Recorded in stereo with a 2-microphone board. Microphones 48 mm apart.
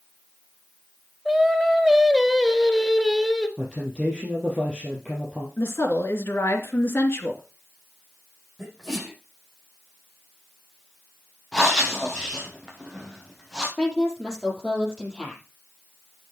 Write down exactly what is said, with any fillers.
The temptation of the flesh had come upon. The subtle is derived from the sensual. Frankness must go clothed in tact.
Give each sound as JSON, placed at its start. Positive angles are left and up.
{"t": 1.2, "sound": "singing", "side_deg": 0, "distance_m": 2.0}
{"t": 3.6, "sound": "a man speaking", "side_deg": 0, "distance_m": 3.5}
{"t": 5.6, "sound": "a woman speaking", "side_deg": 55, "distance_m": 3.0}
{"t": 8.6, "sound": "a sneeze", "side_deg": 5, "distance_m": 7.0}
{"t": 11.5, "sound": "breathing", "side_deg": -5, "distance_m": 4.0}
{"t": 13.8, "sound": "a woman speaking", "side_deg": 10, "distance_m": 5.5}